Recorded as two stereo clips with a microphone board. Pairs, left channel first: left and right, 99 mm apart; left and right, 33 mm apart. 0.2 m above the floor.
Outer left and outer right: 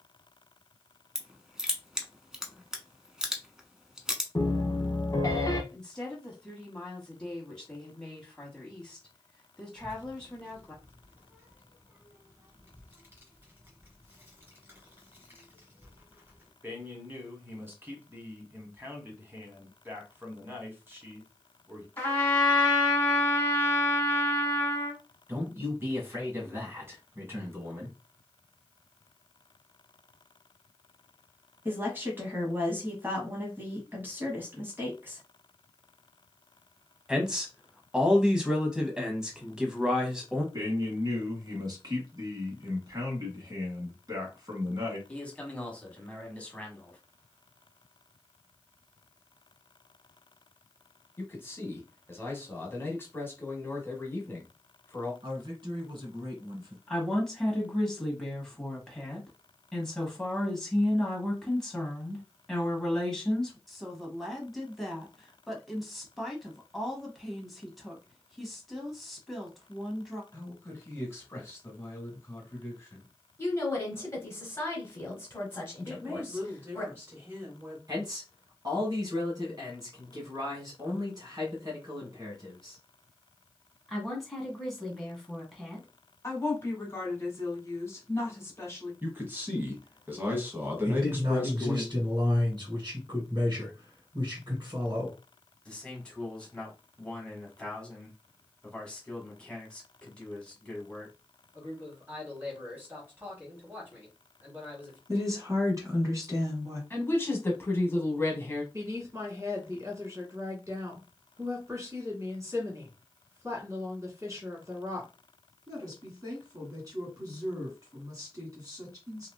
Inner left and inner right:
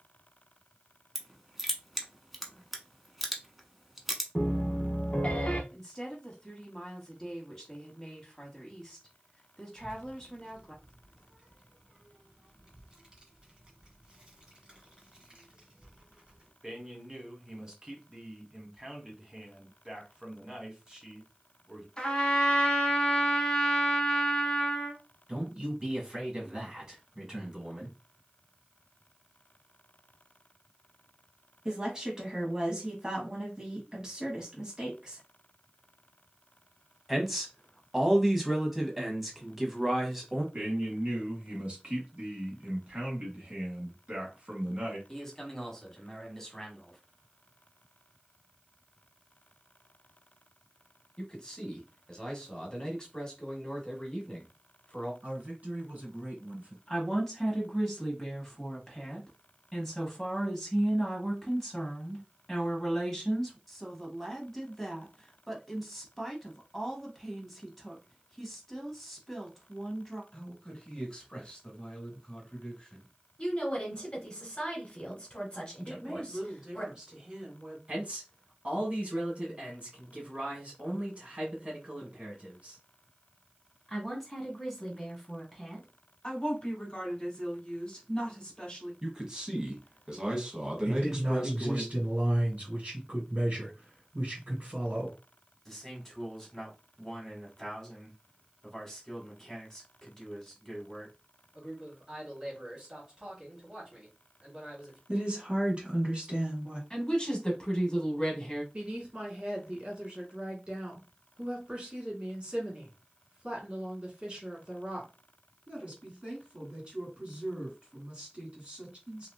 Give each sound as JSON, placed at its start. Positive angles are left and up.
{"t": 1.1, "sound": "crushing", "side_deg": -5, "distance_m": 0.7}
{"t": 4.3, "sound": "a piano", "side_deg": 40, "distance_m": 0.8}
{"t": 5.7, "sound": "a woman speaking", "side_deg": 10, "distance_m": 1.0}
{"t": 9.8, "sound": "a child speaking", "side_deg": -25, "distance_m": 2.0}
{"t": 16.6, "sound": "a man speaking", "side_deg": -20, "distance_m": 1.2}
{"t": 22.0, "sound": "a trumpet", "side_deg": 25, "distance_m": 1.4}
{"t": 25.3, "sound": "a man speaking", "side_deg": -25, "distance_m": 1.9}
{"t": 31.6, "sound": "a woman speaking", "side_deg": -20, "distance_m": 1.3}
{"t": 37.1, "sound": "a man speaking", "side_deg": -10, "distance_m": 1.0}
{"t": 40.5, "sound": "a man speaking", "side_deg": -45, "distance_m": 1.5}
{"t": 45.1, "sound": "a man speaking", "side_deg": 15, "distance_m": 1.1}
{"t": 51.2, "sound": "a man speaking", "side_deg": 25, "distance_m": 1.2}
{"t": 55.2, "sound": "a man speaking", "side_deg": -50, "distance_m": 2.5}
{"t": 56.9, "sound": "a woman speaking", "side_deg": 5, "distance_m": 1.1}
{"t": 63.7, "sound": "a woman speaking", "side_deg": 0, "distance_m": 1.0}
{"t": 70.3, "sound": "a man speaking", "side_deg": 25, "distance_m": 1.5}
{"t": 73.4, "sound": "a woman speaking", "side_deg": 25, "distance_m": 1.5}
{"t": 75.8, "sound": "a woman speaking", "side_deg": -25, "distance_m": 2.0}
{"t": 77.9, "sound": "a man speaking", "side_deg": -40, "distance_m": 1.6}
{"t": 83.9, "sound": "a woman speaking", "side_deg": 0, "distance_m": 1.8}
{"t": 86.2, "sound": "a woman speaking", "side_deg": 30, "distance_m": 1.4}
{"t": 89.0, "sound": "a man speaking", "side_deg": -20, "distance_m": 1.1}
{"t": 90.8, "sound": "a man speaking", "side_deg": -50, "distance_m": 2.5}
{"t": 95.7, "sound": "a man speaking", "side_deg": 10, "distance_m": 1.5}
{"t": 101.5, "sound": "a man speaking", "side_deg": -20, "distance_m": 1.6}
{"t": 105.1, "sound": "a woman speaking", "side_deg": -35, "distance_m": 1.5}
{"t": 106.9, "sound": "a woman speaking", "side_deg": 25, "distance_m": 1.2}
{"t": 108.7, "sound": "a woman speaking", "side_deg": -30, "distance_m": 1.7}
{"t": 115.7, "sound": "a woman speaking", "side_deg": -40, "distance_m": 2.0}